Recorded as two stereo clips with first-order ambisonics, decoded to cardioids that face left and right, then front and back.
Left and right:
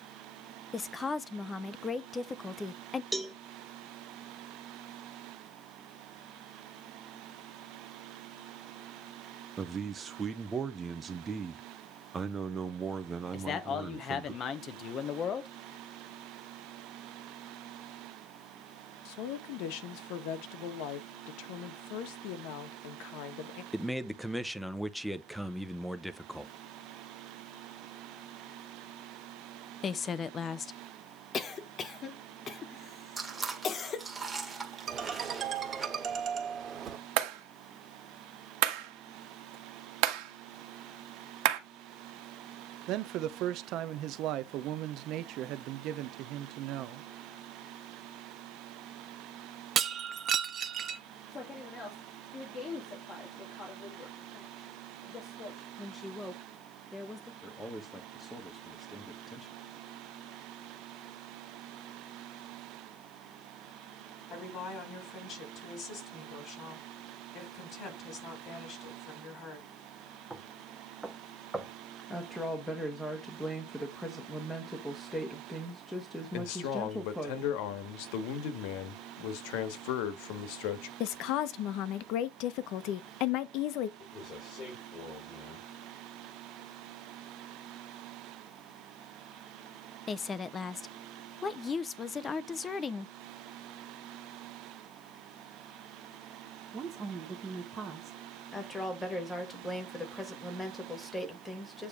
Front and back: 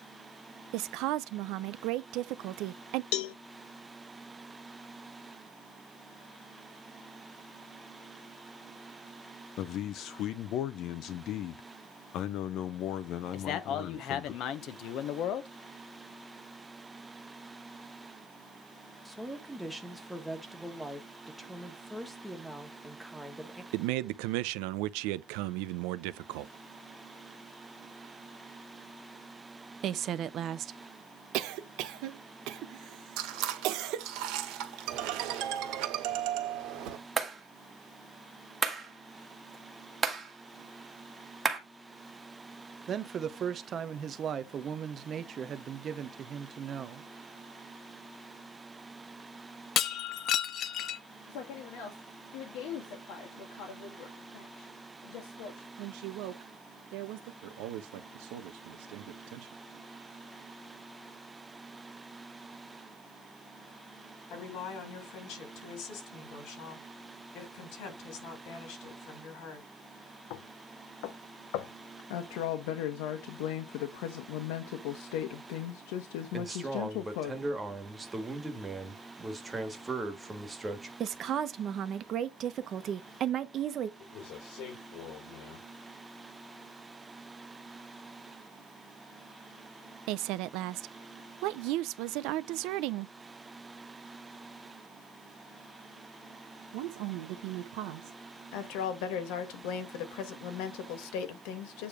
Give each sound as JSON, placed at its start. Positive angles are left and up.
{"t": 0.7, "sound": "a woman speaking", "azimuth_deg": 165, "distance_m": 0.6}
{"t": 3.1, "sound": "a cowbell", "azimuth_deg": 0, "distance_m": 1.1}
{"t": 9.6, "sound": "a man speaking", "azimuth_deg": -25, "distance_m": 0.6}
{"t": 13.3, "sound": "a man speaking", "azimuth_deg": 35, "distance_m": 0.9}
{"t": 19.1, "sound": "a woman speaking", "azimuth_deg": 90, "distance_m": 1.3}
{"t": 23.7, "sound": "a man speaking", "azimuth_deg": 180, "distance_m": 0.6}
{"t": 29.8, "sound": "a woman speaking", "azimuth_deg": 145, "distance_m": 0.5}
{"t": 31.3, "sound": "a cough", "azimuth_deg": 150, "distance_m": 1.2}
{"t": 33.2, "sound": "chewing", "azimuth_deg": -170, "distance_m": 1.5}
{"t": 34.9, "sound": "a ringtone", "azimuth_deg": -150, "distance_m": 1.7}
{"t": 37.2, "sound": "a clap", "azimuth_deg": -105, "distance_m": 1.7}
{"t": 42.9, "sound": "a man speaking", "azimuth_deg": -120, "distance_m": 0.7}
{"t": 49.8, "sound": "breaking glass", "azimuth_deg": -40, "distance_m": 0.6}
{"t": 51.3, "sound": "a woman speaking", "azimuth_deg": 30, "distance_m": 2.0}
{"t": 55.8, "sound": "a woman speaking", "azimuth_deg": 175, "distance_m": 0.9}
{"t": 57.4, "sound": "a man speaking", "azimuth_deg": 175, "distance_m": 1.1}
{"t": 64.3, "sound": "a woman speaking", "azimuth_deg": 35, "distance_m": 5.0}
{"t": 70.3, "sound": "knocking", "azimuth_deg": -10, "distance_m": 0.8}
{"t": 72.1, "sound": "a woman speaking", "azimuth_deg": 5, "distance_m": 1.2}
{"t": 76.3, "sound": "a man speaking", "azimuth_deg": 100, "distance_m": 1.5}
{"t": 81.0, "sound": "a woman speaking", "azimuth_deg": 125, "distance_m": 0.8}
{"t": 84.0, "sound": "a man speaking", "azimuth_deg": 30, "distance_m": 3.5}
{"t": 90.1, "sound": "a woman speaking", "azimuth_deg": 160, "distance_m": 0.5}
{"t": 96.7, "sound": "a woman speaking", "azimuth_deg": -160, "distance_m": 1.0}
{"t": 98.5, "sound": "a woman speaking", "azimuth_deg": 5, "distance_m": 2.0}